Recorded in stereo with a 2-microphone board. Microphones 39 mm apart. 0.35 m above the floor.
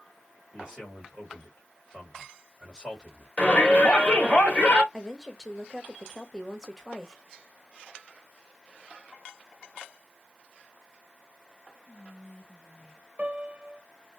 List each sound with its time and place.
0.5 s a man speaking: 15° right (ahead or behind), 2.0 m
3.4 s a shout: 30° left (ahead or behind), 1.3 m
4.9 s a woman speaking: 10° left (ahead or behind), 0.9 m
11.9 s whispering: 5° left (ahead or behind), 2 m
13.2 s a piano: 35° right (ahead or behind), 0.7 m